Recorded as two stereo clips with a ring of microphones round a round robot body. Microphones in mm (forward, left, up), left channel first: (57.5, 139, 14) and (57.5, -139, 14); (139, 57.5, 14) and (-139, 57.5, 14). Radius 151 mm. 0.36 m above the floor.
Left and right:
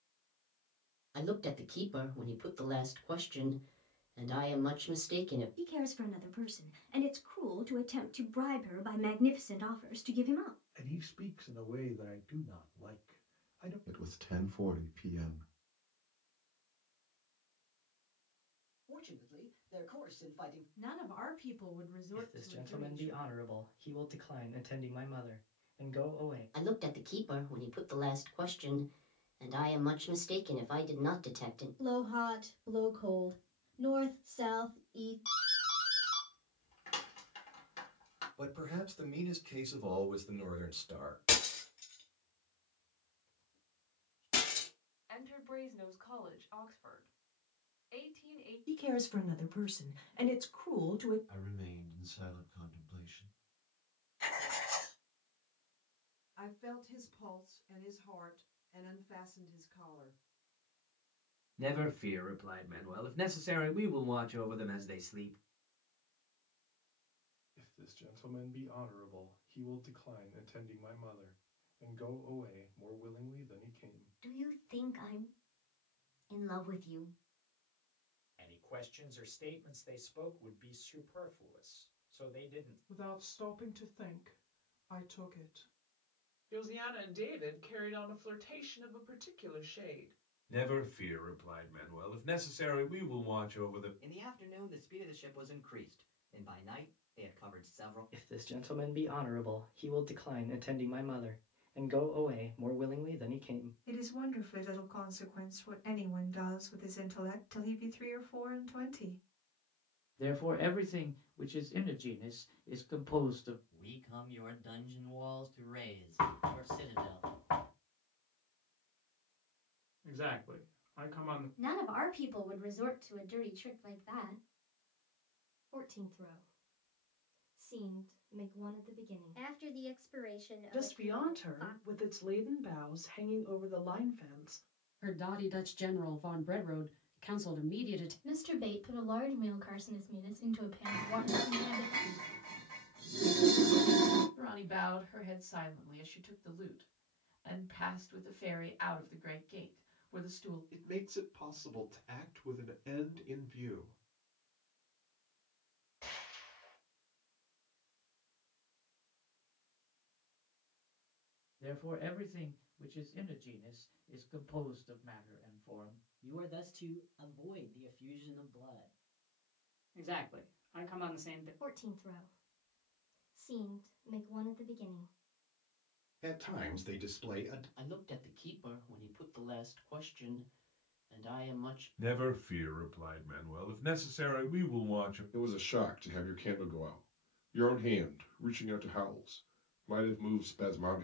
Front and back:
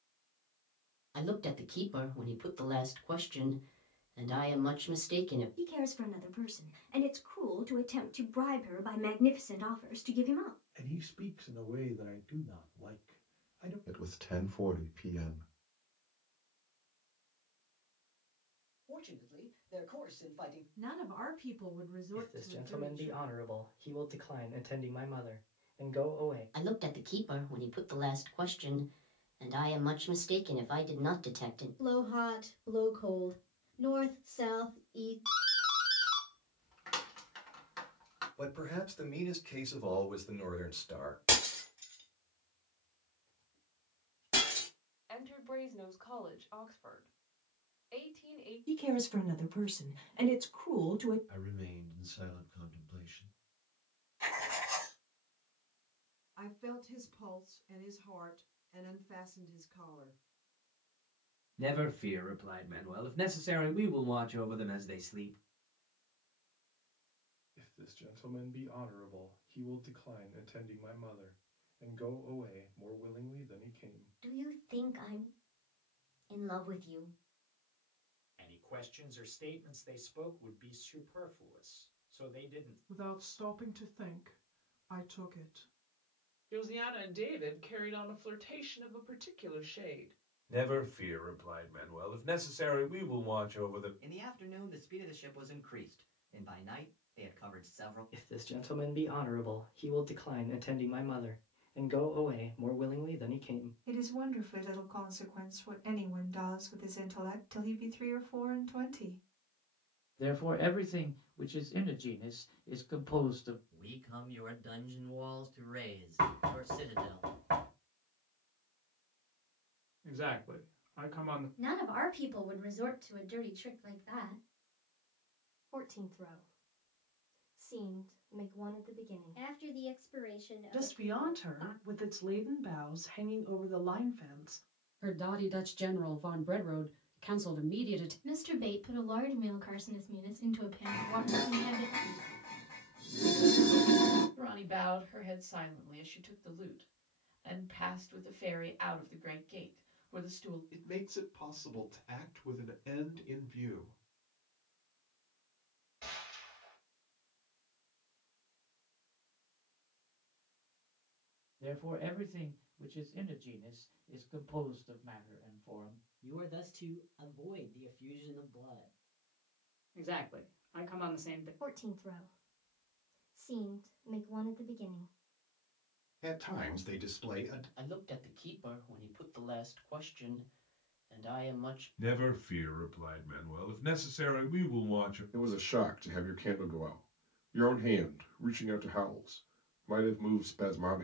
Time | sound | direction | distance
1.1 | a woman speaking | 115° right | 1.4 m
5.6 | a woman speaking | 105° right | 1.1 m
10.8 | a man speaking | 140° left | 1.6 m
13.9 | a man speaking | 95° right | 0.8 m
18.9 | a man speaking | 140° left | 1.8 m
20.8 | a woman speaking | 155° left | 1.8 m
22.1 | a man speaking | 105° left | 1.4 m
26.5 | a woman speaking | straight behind | 1.1 m
31.8 | a woman speaking | 50° right | 0.9 m
35.2 | a doorbell | 90° left | 1.3 m
38.4 | a man speaking | 80° right | 1.0 m
41.3 | breaking glass | 100° left | 1.2 m
45.1 | a woman speaking | 90° left | 1.4 m
48.7 | a woman speaking | 140° left | 1.0 m
51.3 | a man speaking | 160° left | 1.9 m
54.2 | writing | 105° left | 1.8 m
56.4 | a woman speaking | 155° left | 1.8 m
61.6 | a man speaking | 125° right | 1.7 m
67.6 | a man speaking | 145° left | 1.5 m
74.2 | a woman speaking | 110° left | 1.4 m
78.4 | a man speaking | 165° left | 1.6 m
82.9 | a woman speaking | 150° left | 1.6 m
86.5 | a woman speaking | 150° right | 1.2 m
90.5 | a man speaking | 105° left | 1.6 m
94.0 | a man speaking | 175° left | 1.1 m
98.1 | a man speaking | 15° right | 0.8 m
103.9 | a woman speaking | 115° left | 1.7 m
110.2 | a man speaking | 45° left | 0.8 m
113.7 | a man speaking | 160° left | 1.7 m
116.2 | knocking | 135° left | 1.0 m
120.0 | a woman speaking | 160° right | 1.1 m
121.6 | a woman speaking | 140° left | 1.6 m
125.7 | a woman speaking | 120° right | 0.9 m
129.3 | a woman speaking | 5° left | 0.8 m
130.7 | a woman speaking | straight behind | 1.1 m
135.0 | a woman speaking | 125° left | 1.1 m
138.2 | a woman speaking | 175° left | 1.6 m
140.8 | dishes clattering | 80° right | 0.8 m
144.4 | a woman speaking | 130° left | 1.7 m
150.7 | a man speaking | 50° right | 1.1 m
156.0 | a gunshot | 165° left | 1.7 m
161.6 | a man speaking | 135° left | 1.2 m
166.2 | a man speaking | 130° right | 1.6 m
169.9 | a woman speaking | 135° right | 1.0 m
171.6 | a woman speaking | 115° left | 0.8 m
176.2 | a man speaking | 50° right | 1.3 m
177.8 | a woman speaking | 140° left | 1.6 m
182.0 | a man speaking | 10° right | 1.2 m
185.3 | a man speaking | 115° left | 0.9 m